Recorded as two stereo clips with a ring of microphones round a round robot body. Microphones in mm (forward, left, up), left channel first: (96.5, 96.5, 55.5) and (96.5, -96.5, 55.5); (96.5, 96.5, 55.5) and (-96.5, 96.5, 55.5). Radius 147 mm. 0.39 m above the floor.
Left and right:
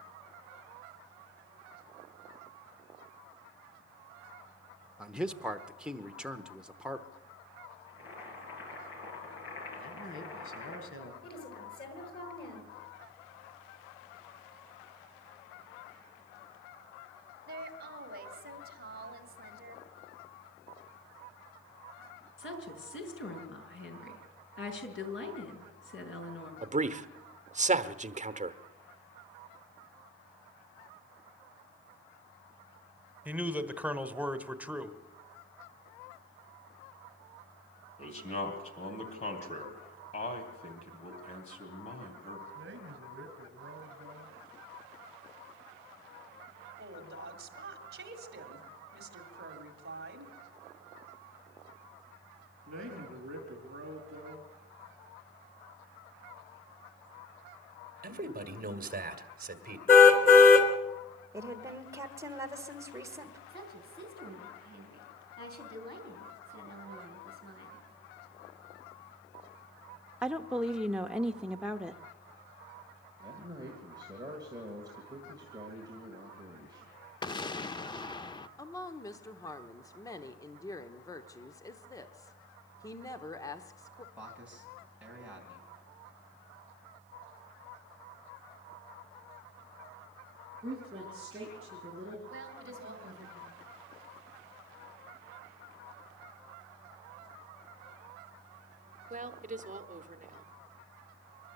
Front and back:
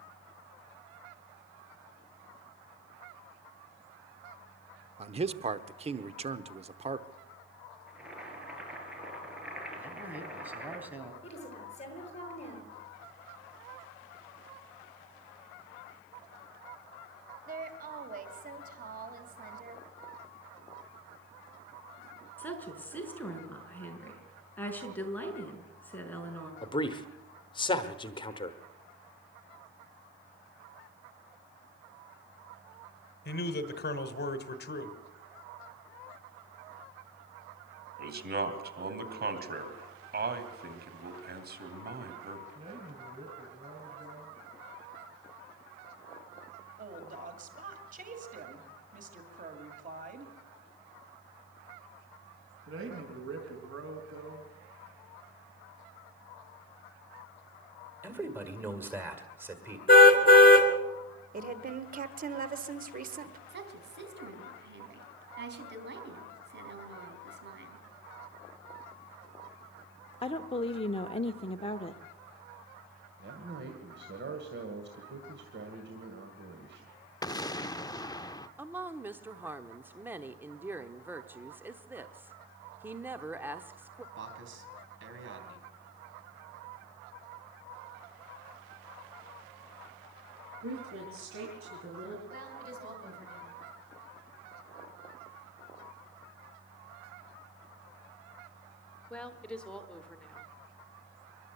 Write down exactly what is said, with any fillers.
On his part, the king returned to his apartment. All right, I saw ourselves. It is about seven o'clock now. They're always so tall and slender. Such a sister-in-law, Henry. I should delight in, said Eleanor. A brief, savage encounter. He knew that the colonel's words were true. Was not. On the contrary, I think it will answer my purpose. Old dog Spot chased him, Mister Crow replied. They had to rip a road, though. Everybody knows that, said Pete. It had been Captain Levison's recent. Such a sister-in-law, Henry. I should delight in, said Eleanor with a smile. I don't believe you know anything about it. That night, we set ourselves to put the strategy in operation. Among Mister Harmon's many endearing virtues is this. He never asks for Bacchus, Ariadne. Ruth went straight to the wood. Well, we just walk over him. Well, it is all over now.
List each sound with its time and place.
5.0 s a man speaking: 170° right, 0.9 m
7.9 s boiling: 95° left, 6.5 m
9.8 s a man speaking: 100° left, 3 m
11.2 s a woman speaking: 55° left, 9.5 m
17.5 s a woman speaking: 130° right, 2.5 m
22.4 s a woman speaking: 80° left, 5.5 m
26.6 s a man speaking: 55° right, 1.1 m
33.2 s a man speaking: 10° right, 1.4 m
38.0 s a man speaking: 150° left, 3 m
42.5 s a man speaking: 115° right, 3.5 m
46.8 s a woman speaking: 125° right, 2 m
52.7 s a man speaking: 150° right, 4 m
58.0 s a man speaking: 105° right, 1.9 m
59.9 s a car horn: 45° left, 3.5 m
61.3 s a woman speaking: 160° right, 1.6 m
63.5 s a woman speaking: 160° left, 4.5 m
70.2 s a woman speaking: 5° right, 0.8 m
73.2 s a man speaking: 160° right, 2 m
77.2 s an explosion: 50° left, 0.9 m
78.6 s a woman speaking: 120° left, 1.0 m
84.2 s a man speaking: 175° right, 3.5 m
90.6 s a woman speaking: 175° right, 7 m
92.3 s a woman speaking: 130° right, 4 m
99.1 s a woman speaking: 80° right, 1.2 m